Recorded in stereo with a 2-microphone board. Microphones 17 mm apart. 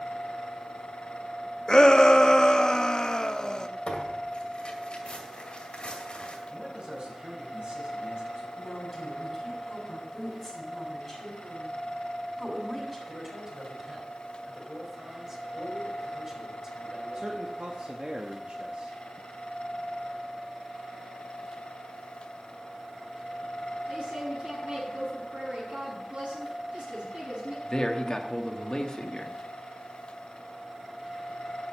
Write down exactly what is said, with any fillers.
What does our security consist of, Mister? No, dear, we can't help our boots and our children. But we might. They return to the hotel, and the door finds old parchment and certain puffs of air reach us. They say we can't make Gopher Prairie, God bless him, just as big as me. There he got hold of the lay figure.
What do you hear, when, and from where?
1.7 s a shout: 45° left (ahead or behind), 0.8 m
3.9 s tearing paper: 65° left (ahead or behind), 2 m
6.5 s a man speaking: 70° right (ahead or behind), 4 m
8.6 s a woman speaking: 10° left (ahead or behind), 5.5 m
13.1 s a man speaking: 30° right (ahead or behind), 3 m
17.1 s a man speaking: 60° right (ahead or behind), 0.8 m
23.9 s a woman speaking: 85° right, 5.5 m
27.6 s a man speaking: 45° left (ahead or behind), 1.3 m